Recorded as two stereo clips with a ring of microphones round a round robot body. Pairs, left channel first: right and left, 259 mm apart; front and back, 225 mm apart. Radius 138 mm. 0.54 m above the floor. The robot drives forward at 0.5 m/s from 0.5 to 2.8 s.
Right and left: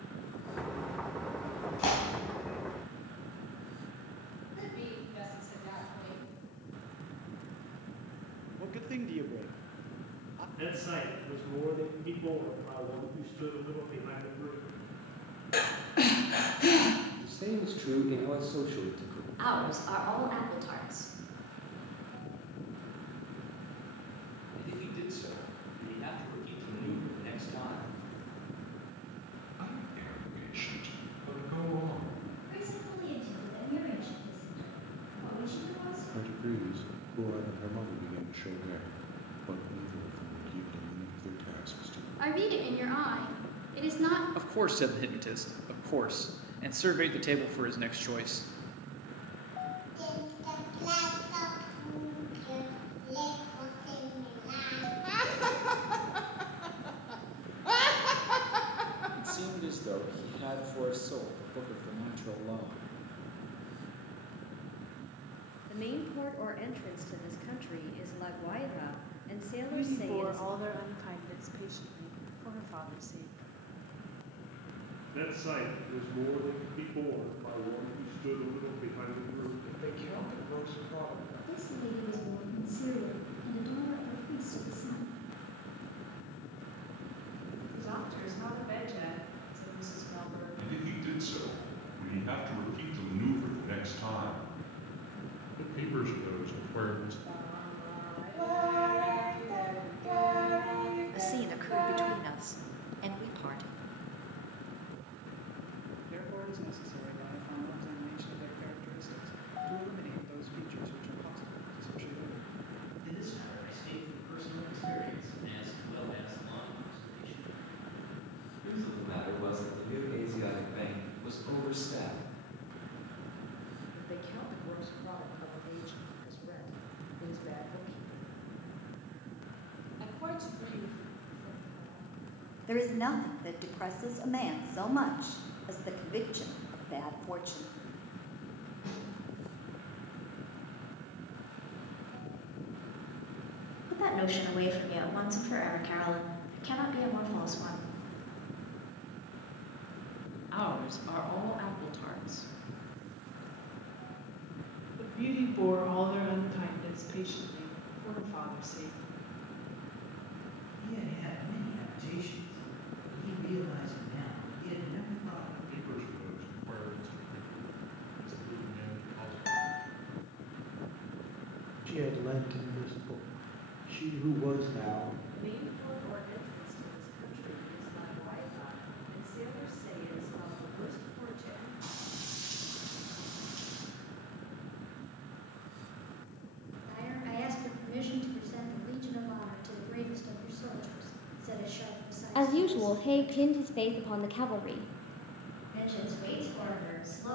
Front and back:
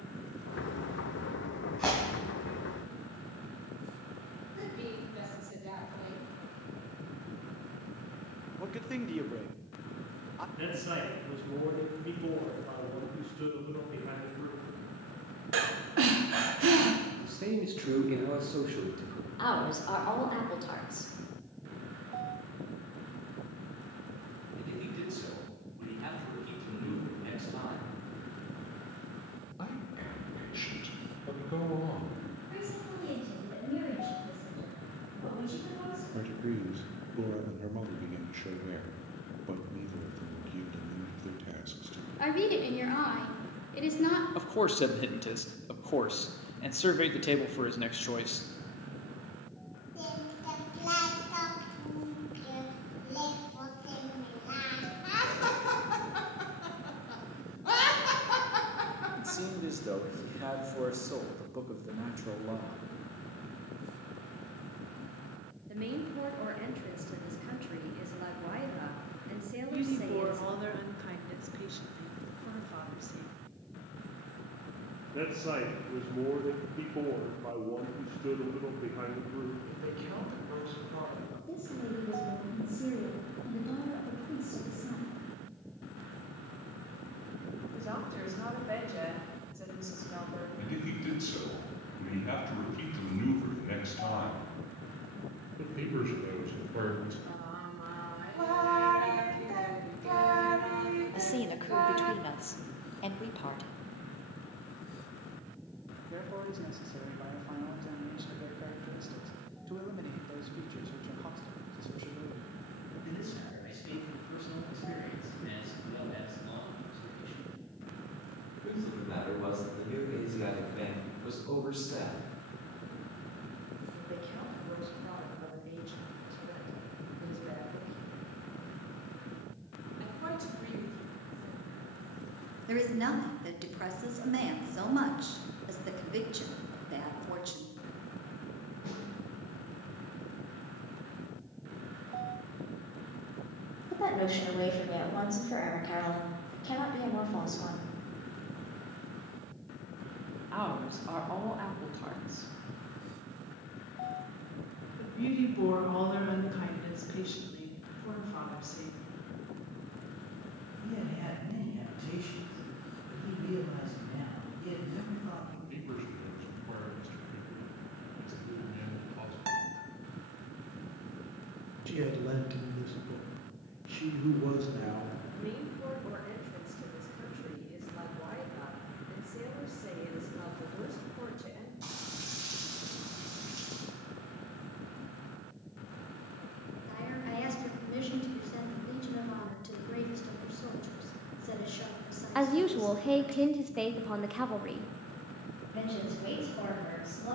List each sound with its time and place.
1.8 s tearing paper: 85° right, 4.5 m; by 2.0 s 90° right, 4.5 m
4.5 s a woman speaking: 130° right, 5 m
8.6 s a man speaking: 95° left, 0.7 m
10.6 s a man speaking: 140° left, 4 m
15.5 s breathing: 145° right, 0.9 m
17.2 s a man speaking: 155° left, 1.1 m
19.4 s a woman speaking: 70° left, 2.5 m
24.6 s a man speaking: 150° right, 4.5 m
29.6 s a man speaking: 70° left, 2.5 m
32.5 s a woman speaking: 100° right, 5.5 m
36.1 s a man speaking: 145° left, 1.2 m
42.2 s a woman speaking: 50° left, 1.6 m
44.4 s a man speaking: 50° left, 0.8 m
50.0 s singing: 80° left, 3 m
55.0 s laughter: 5° right, 1.8 m
59.2 s a man speaking: 120° left, 1.3 m
65.7 s a woman speaking: 140° right, 1.0 m
69.5 s a woman speaking: 165° left, 0.9 m
75.1 s a man speaking: 110° left, 1.3 m
79.7 s a woman speaking: 145° right, 2 m
81.5 s a woman speaking: 80° right, 1.4 m
87.7 s a woman speaking: 100° left, 3 m
90.6 s a man speaking: 50° left, 3.5 m
95.6 s a man speaking: 130° right, 1.8 m
97.3 s singing: 160° left, 0.8 m
101.1 s a woman speaking: 60° left, 0.8 m
106.1 s a man speaking: 120° left, 1.5 m
113.0 s a man speaking: 55° right, 5 m
118.6 s a man speaking: 90° right, 6.5 m
124.0 s a woman speaking: 140° right, 1.8 m
130.0 s a woman speaking: 160° left, 2.5 m
132.7 s a woman speaking: 170° right, 1.2 m
138.8 s a snare drum: 60° right, 4.5 m
143.9 s a woman speaking: 70° right, 1.6 m
150.5 s a woman speaking: 100° right, 1.1 m
155.0 s a woman speaking: 30° right, 2 m
160.8 s a man speaking: 120° right, 6 m
165.5 s a man speaking: 120° left, 4.5 m
169.5 s a guitar: 150° right, 1.0 m
171.9 s a man speaking: 175° left, 1.8 m
175.3 s a woman speaking: 105° left, 2 m
181.8 s frying: 135° left, 3 m
186.9 s a woman speaking: 35° left, 2 m
192.3 s a woman speaking: 95° right, 0.6 m
195.7 s a woman speaking: 70° right, 5.5 m